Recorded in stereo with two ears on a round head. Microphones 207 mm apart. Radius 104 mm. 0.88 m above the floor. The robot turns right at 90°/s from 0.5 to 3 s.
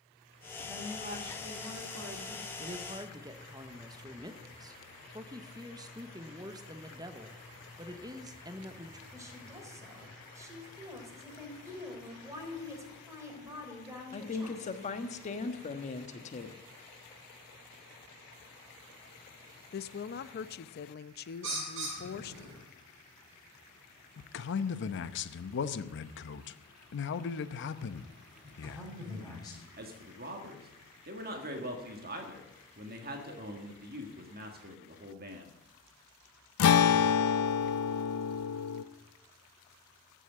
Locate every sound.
0.7 s a woman speaking: 175° left, 3.5 m; by 2.5 s 20° right, 3.5 m
2.6 s a woman speaking: 65° right, 1.1 m; by 9.0 s 30° right, 1.1 m
9.1 s a woman speaking: 15° right (ahead or behind), 4 m
14.1 s a woman speaking: 30° left (ahead or behind), 1.3 m
19.7 s a woman speaking: 45° left (ahead or behind), 0.7 m
21.4 s a bird: 55° right (ahead or behind), 4 m
24.2 s a man speaking: 50° left (ahead or behind), 0.8 m
28.4 s a man speaking: 15° left (ahead or behind), 5.5 m
29.8 s a man speaking: 45° right (ahead or behind), 1.8 m
36.6 s a guitar: 70° left (ahead or behind), 0.7 m